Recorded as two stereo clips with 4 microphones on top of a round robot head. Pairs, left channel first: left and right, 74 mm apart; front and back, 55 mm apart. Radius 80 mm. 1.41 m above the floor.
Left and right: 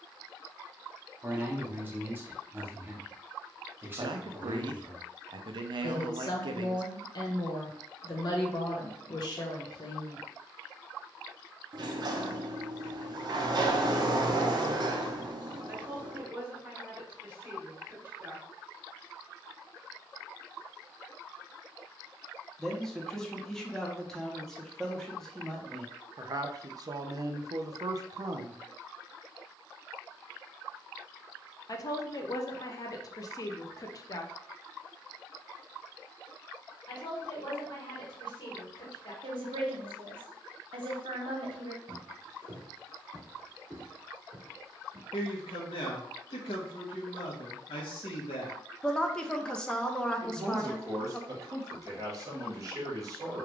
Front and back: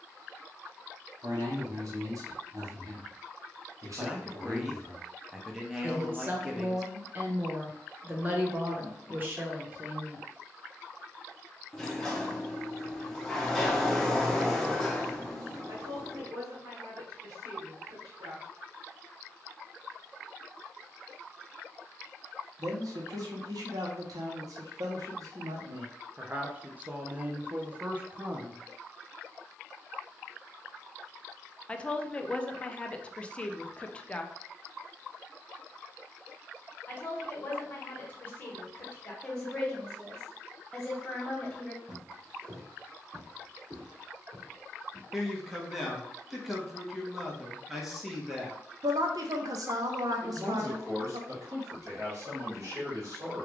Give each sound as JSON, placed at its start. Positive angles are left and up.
{"t": 1.2, "sound": "a man speaking", "azimuth_deg": -150, "distance_m": 1.1}
{"t": 4.0, "sound": "a man speaking", "azimuth_deg": -100, "distance_m": 0.5}
{"t": 5.8, "sound": "a woman speaking", "azimuth_deg": 120, "distance_m": 1.2}
{"t": 11.7, "sound": "a sliding door", "azimuth_deg": -85, "distance_m": 0.7}
{"t": 15.7, "sound": "a woman speaking", "azimuth_deg": -150, "distance_m": 1.4}
{"t": 22.6, "sound": "a man speaking", "azimuth_deg": 175, "distance_m": 0.8}
{"t": 26.2, "sound": "a man speaking", "azimuth_deg": -120, "distance_m": 0.5}
{"t": 31.7, "sound": "a woman speaking", "azimuth_deg": 65, "distance_m": 0.6}
{"t": 36.9, "sound": "a woman speaking", "azimuth_deg": 55, "distance_m": 1.4}
{"t": 39.2, "sound": "a woman speaking", "azimuth_deg": -80, "distance_m": 0.8}
{"t": 41.9, "sound": "footsteps", "azimuth_deg": -80, "distance_m": 1.7}
{"t": 45.1, "sound": "a man speaking", "azimuth_deg": 95, "distance_m": 1.0}
{"t": 48.8, "sound": "a woman speaking", "azimuth_deg": 170, "distance_m": 0.5}
{"t": 50.2, "sound": "a man speaking", "azimuth_deg": -135, "distance_m": 1.3}